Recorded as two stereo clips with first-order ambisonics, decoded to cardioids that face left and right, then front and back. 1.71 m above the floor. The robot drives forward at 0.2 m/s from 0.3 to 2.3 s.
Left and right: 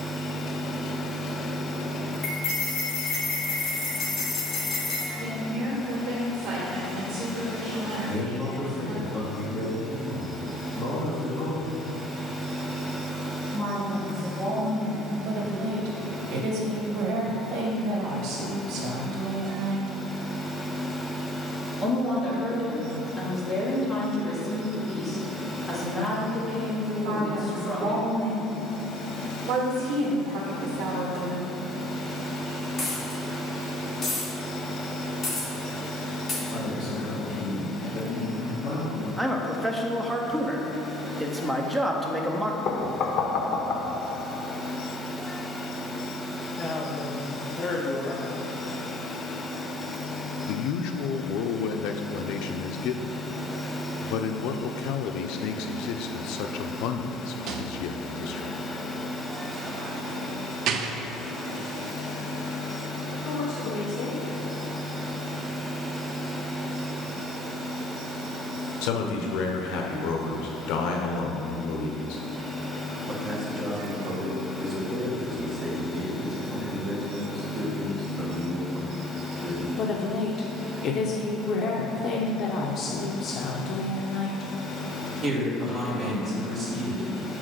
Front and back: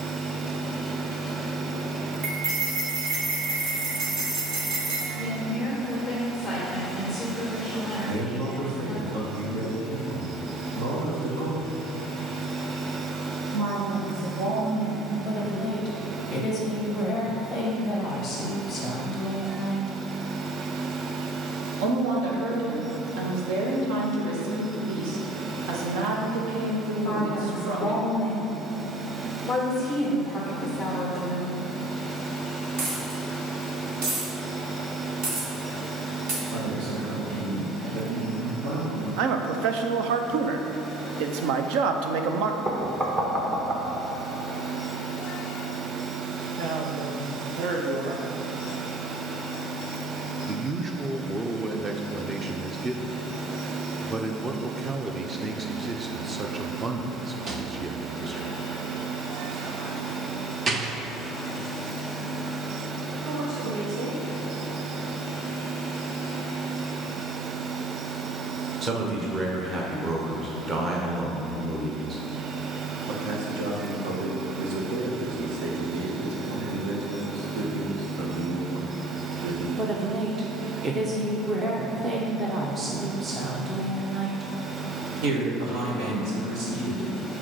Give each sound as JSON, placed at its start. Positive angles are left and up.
{"t": 2.2, "sound": "cutlery clinking", "azimuth_deg": 160, "distance_m": 2.5}
{"t": 5.2, "sound": "a woman speaking", "azimuth_deg": -90, "distance_m": 1.9}
{"t": 8.1, "sound": "a man speaking", "azimuth_deg": 180, "distance_m": 2.5}
{"t": 13.5, "sound": "a woman speaking", "azimuth_deg": -165, "distance_m": 1.6}
{"t": 15.2, "sound": "a woman speaking", "azimuth_deg": -80, "distance_m": 1.9}
{"t": 21.8, "sound": "a woman speaking", "azimuth_deg": 175, "distance_m": 1.5}
{"t": 27.0, "sound": "a woman speaking", "azimuth_deg": -90, "distance_m": 1.8}
{"t": 32.8, "sound": "a dropped coin", "azimuth_deg": 165, "distance_m": 2.5}
{"t": 36.5, "sound": "a man speaking", "azimuth_deg": 165, "distance_m": 2.5}
{"t": 39.2, "sound": "a man speaking", "azimuth_deg": -170, "distance_m": 0.7}
{"t": 42.6, "sound": "knocking", "azimuth_deg": 120, "distance_m": 0.9}
{"t": 46.6, "sound": "a man speaking", "azimuth_deg": 160, "distance_m": 1.4}
{"t": 50.5, "sound": "a man speaking", "azimuth_deg": 110, "distance_m": 0.5}
{"t": 57.5, "sound": "a rattle", "azimuth_deg": -115, "distance_m": 0.6}
{"t": 63.2, "sound": "a man speaking", "azimuth_deg": 130, "distance_m": 1.1}
{"t": 68.8, "sound": "a man speaking", "azimuth_deg": 110, "distance_m": 0.9}
{"t": 73.1, "sound": "a man speaking", "azimuth_deg": -155, "distance_m": 1.5}
{"t": 79.8, "sound": "a woman speaking", "azimuth_deg": 125, "distance_m": 0.7}
{"t": 85.2, "sound": "a man speaking", "azimuth_deg": -155, "distance_m": 2.5}